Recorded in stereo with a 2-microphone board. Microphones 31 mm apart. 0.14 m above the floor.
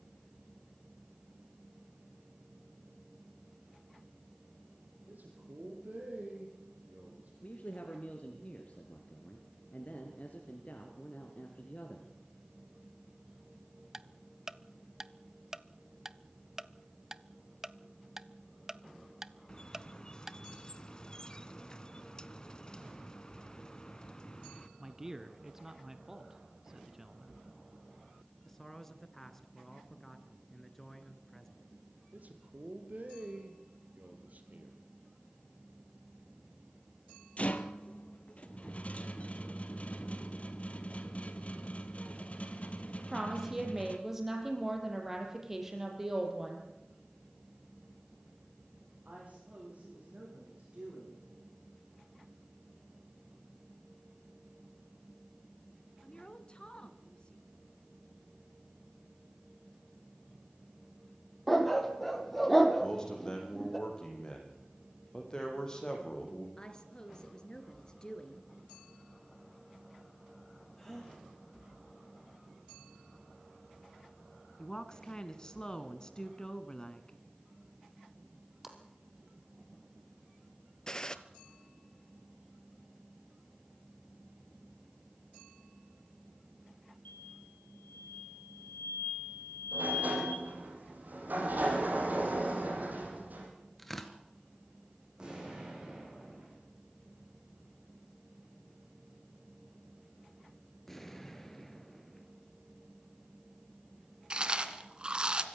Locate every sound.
5.1 s a man speaking: 65° right (ahead or behind), 6 m; by 7.3 s 55° right (ahead or behind), 6 m
7.4 s a man speaking: 50° left (ahead or behind), 2.5 m
13.9 s ticking: 15° right (ahead or behind), 0.5 m
19.5 s a squeak: 25° left (ahead or behind), 0.7 m
24.8 s a man speaking: 15° right (ahead or behind), 1.1 m
28.4 s a man speaking: 10° left (ahead or behind), 2.0 m
32.1 s a man speaking: 60° right (ahead or behind), 3.5 m
37.4 s a rattle: 45° left (ahead or behind), 1.8 m
43.0 s a woman speaking: 15° right (ahead or behind), 5.5 m
49.0 s a woman speaking: 40° right (ahead or behind), 9.5 m
56.0 s a woman speaking: 30° left (ahead or behind), 1.3 m
61.5 s a dog barking: 5° left (ahead or behind), 2.5 m
62.8 s a man speaking: 25° left (ahead or behind), 6 m
66.6 s a woman speaking: 25° left (ahead or behind), 3 m
70.8 s a gasp: 10° left (ahead or behind), 7 m
74.6 s a woman speaking: 20° left (ahead or behind), 1.4 m
78.6 s a splash: 10° right (ahead or behind), 3 m
80.9 s a gunshot: 25° left (ahead or behind), 1.1 m
87.0 s an explosion: 75° left (ahead or behind), 5 m
89.7 s a sliding door: 65° right (ahead or behind), 6 m
93.8 s tearing paper: 5° left (ahead or behind), 2 m
95.2 s an explosion: 30° right (ahead or behind), 10 m
100.9 s an explosion: 10° left (ahead or behind), 2.5 m
104.3 s chewing: 35° right (ahead or behind), 1.7 m